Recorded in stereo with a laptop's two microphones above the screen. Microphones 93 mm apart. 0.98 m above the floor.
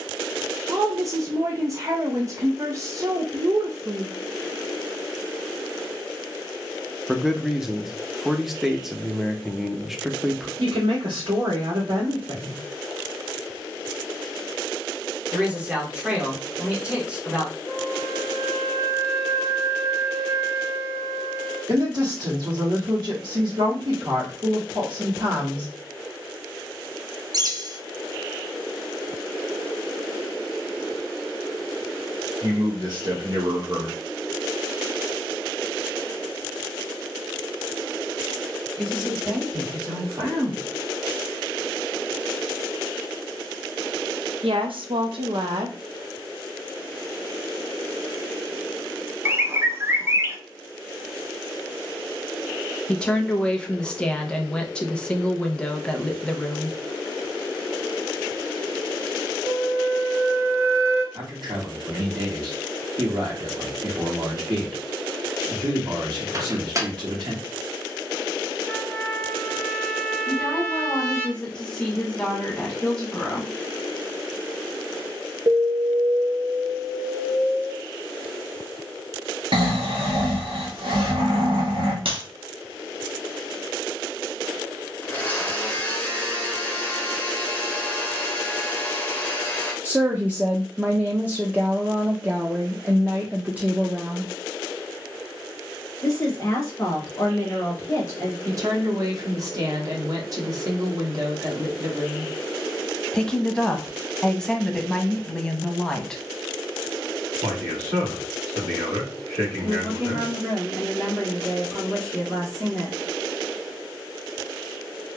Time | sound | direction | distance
0.7 | a woman speaking | 35° right (ahead or behind) | 0.6 m
7.1 | a man speaking | 5° right (ahead or behind) | 0.6 m
10.6 | a woman speaking | 80° right | 2.0 m
15.3 | a man speaking | 15° right (ahead or behind) | 1.1 m
17.7 | a flute | 65° right (ahead or behind) | 2 m
21.7 | a woman speaking | 55° right (ahead or behind) | 1.5 m
27.3 | a bird | 45° right (ahead or behind) | 0.6 m
32.4 | a man speaking | 55° right (ahead or behind) | 1.3 m
38.8 | a man speaking | 80° right | 2.5 m
44.4 | a woman speaking | 75° right (ahead or behind) | 0.7 m
49.2 | a bird | 30° right (ahead or behind) | 0.6 m
52.9 | a woman speaking | 10° left (ahead or behind) | 0.5 m
59.5 | a flute | 30° right (ahead or behind) | 0.6 m
61.1 | a man speaking | 55° right (ahead or behind) | 1.5 m
66.3 | a microwave | 35° right (ahead or behind) | 0.6 m
68.7 | a trumpet | 5° left (ahead or behind) | 0.9 m
70.3 | a woman speaking | 10° left (ahead or behind) | 1.0 m
75.5 | an alarm | 55° right (ahead or behind) | 0.9 m
79.5 | snoring | 65° right (ahead or behind) | 1.3 m
82.0 | a clap | 75° right (ahead or behind) | 0.7 m
85.0 | a blender | 20° left (ahead or behind) | 0.7 m
89.8 | a woman speaking | 15° right (ahead or behind) | 0.6 m
96.0 | a woman speaking | 30° left (ahead or behind) | 1.1 m
98.5 | a woman speaking | 45° right (ahead or behind) | 1.2 m
103.1 | a woman speaking | 10° left (ahead or behind) | 0.8 m
107.4 | a man speaking | 75° right (ahead or behind) | 2 m
109.6 | a woman speaking | 35° right (ahead or behind) | 1.1 m